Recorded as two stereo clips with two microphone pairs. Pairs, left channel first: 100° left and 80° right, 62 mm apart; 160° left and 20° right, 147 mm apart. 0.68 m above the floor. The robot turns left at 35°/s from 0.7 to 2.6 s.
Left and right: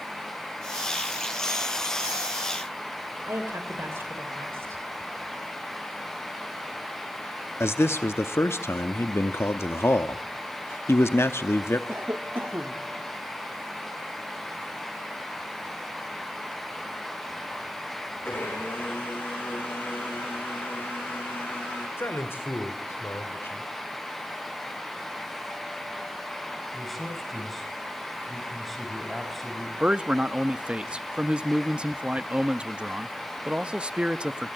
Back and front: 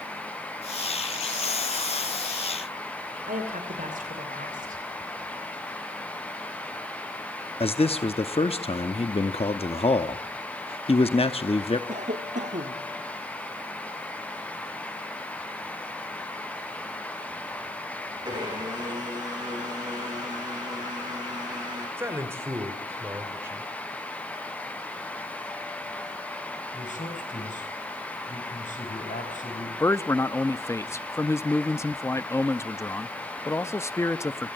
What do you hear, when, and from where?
3.3 s a woman speaking: 35° right, 2.5 m
7.6 s a man speaking: 130° left, 0.8 m
11.9 s a cough: 40° right, 1.2 m
18.2 s a blender: 45° left, 7.5 m
22.0 s a man speaking: 55° left, 2 m
26.7 s a man speaking: 170° right, 5 m
29.8 s a man speaking: 140° right, 0.5 m